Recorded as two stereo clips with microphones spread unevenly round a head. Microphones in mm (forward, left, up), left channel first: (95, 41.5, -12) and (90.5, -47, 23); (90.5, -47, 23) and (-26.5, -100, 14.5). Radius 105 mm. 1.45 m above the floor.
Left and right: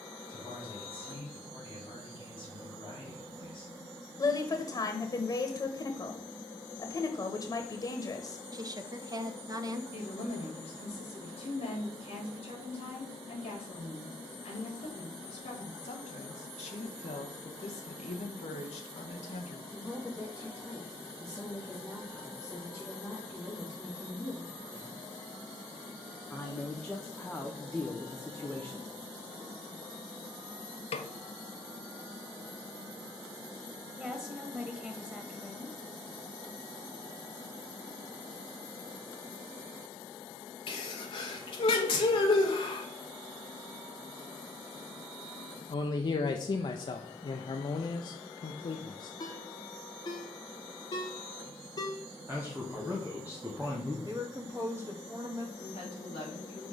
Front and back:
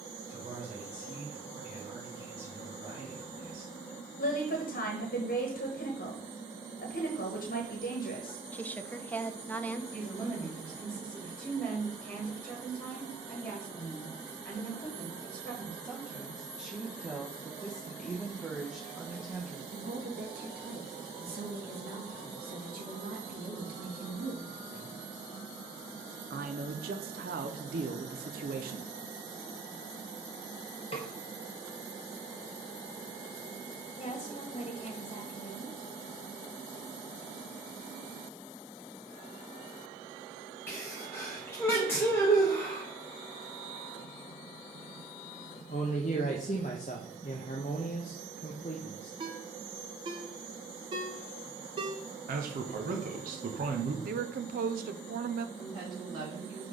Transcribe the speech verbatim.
Lily for the time had been raised to a pinnacle, a pinnacle which might be dangerous. She shook her head, not answering. These eliminators consisted of two men with cans of turpentine and gasoline, and an equipment for scrubbing dump trucks. She felt that this had even verged on a tantrum. You hold a bit too tight, so it is not so that you will not be able to make him move. I know just how to deal with the situation. Yes, you know, Lady came this afternoon. Only here I see myself in harmonious completeness. As for Pyrettos, the prime mover, they were composed of ornamental notes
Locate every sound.
0.3 s a man speaking: 150° left, 4 m
4.2 s a woman speaking: 35° left, 1.1 m
8.5 s a woman speaking: 55° right, 0.8 m
9.9 s a woman speaking: 105° left, 2.5 m
15.8 s a woman speaking: 115° left, 1.0 m
19.7 s a woman speaking: 170° left, 1.7 m
26.3 s a man speaking: 175° left, 0.6 m
30.9 s a snare drum: 75° left, 0.6 m
34.0 s a woman speaking: 20° right, 1.5 m
40.7 s a sneeze: 105° left, 0.9 m
45.7 s a man speaking: 75° left, 0.5 m
49.2 s a ringtone: 150° left, 0.6 m
52.3 s a man speaking: straight behind, 0.9 m
54.0 s a woman speaking: 170° right, 0.6 m
55.6 s a woman speaking: 135° left, 3 m